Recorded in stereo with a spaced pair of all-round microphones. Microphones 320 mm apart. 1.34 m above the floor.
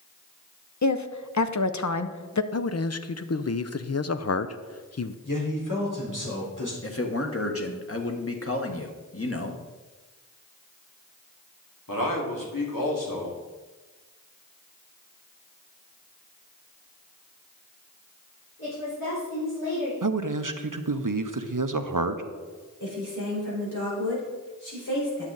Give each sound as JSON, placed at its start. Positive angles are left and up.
{"t": 0.8, "sound": "a woman speaking", "side_deg": 60, "distance_m": 0.7}
{"t": 2.5, "sound": "a man speaking", "side_deg": 50, "distance_m": 0.5}
{"t": 5.2, "sound": "a man speaking", "side_deg": 70, "distance_m": 4.0}
{"t": 6.8, "sound": "a man speaking", "side_deg": 45, "distance_m": 1.3}
{"t": 11.9, "sound": "a man speaking", "side_deg": 85, "distance_m": 2.5}
{"t": 18.6, "sound": "a woman speaking", "side_deg": 70, "distance_m": 4.5}
{"t": 20.0, "sound": "a man speaking", "side_deg": -70, "distance_m": 0.7}
{"t": 22.8, "sound": "a woman speaking", "side_deg": 60, "distance_m": 4.5}